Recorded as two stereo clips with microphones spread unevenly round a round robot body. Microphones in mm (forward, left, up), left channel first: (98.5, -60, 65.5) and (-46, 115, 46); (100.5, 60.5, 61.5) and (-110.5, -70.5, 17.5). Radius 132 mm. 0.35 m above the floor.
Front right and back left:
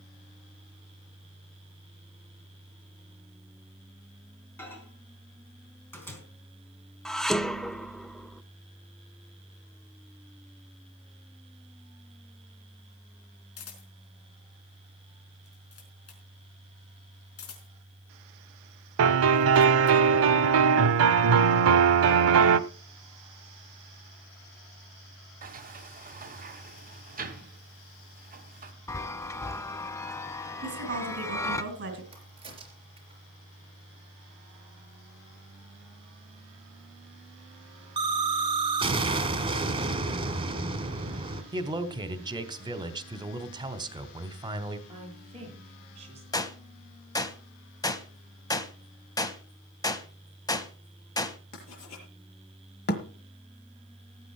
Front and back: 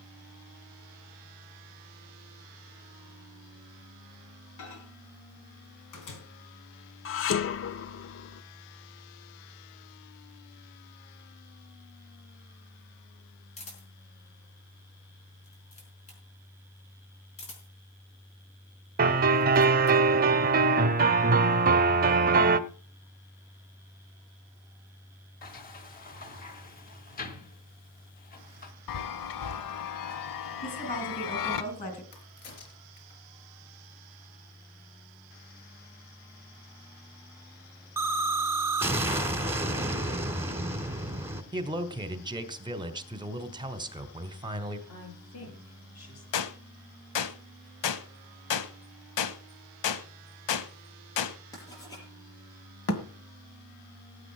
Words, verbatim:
Mister Balsamy opened both ledgers. He had located Jake's village through the little telescope when he finally... I think she's...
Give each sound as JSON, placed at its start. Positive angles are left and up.
{"t": 4.6, "sound": "a microwave", "azimuth_deg": 30, "distance_m": 4.0}
{"t": 7.0, "sound": "dishes clattering", "azimuth_deg": 40, "distance_m": 0.6}
{"t": 13.6, "sound": "a camera shutter", "azimuth_deg": -30, "distance_m": 5.0}
{"t": 19.0, "sound": "a piano", "azimuth_deg": 155, "distance_m": 0.7}
{"t": 25.4, "sound": "a sliding door", "azimuth_deg": 90, "distance_m": 1.8}
{"t": 28.9, "sound": "a chime", "azimuth_deg": 25, "distance_m": 0.9}
{"t": 30.6, "sound": "a woman speaking", "azimuth_deg": 95, "distance_m": 4.5}
{"t": 32.1, "sound": "a crack", "azimuth_deg": 60, "distance_m": 4.5}
{"t": 38.0, "sound": "an explosion", "azimuth_deg": 160, "distance_m": 1.6}
{"t": 41.5, "sound": "a man speaking", "azimuth_deg": 175, "distance_m": 1.3}
{"t": 44.9, "sound": "a woman speaking", "azimuth_deg": 65, "distance_m": 7.5}
{"t": 46.3, "sound": "a gunshot", "azimuth_deg": 25, "distance_m": 1.0}
{"t": 51.5, "sound": "writing", "azimuth_deg": -45, "distance_m": 6.0}
{"t": 52.9, "sound": "a thud", "azimuth_deg": -5, "distance_m": 1.6}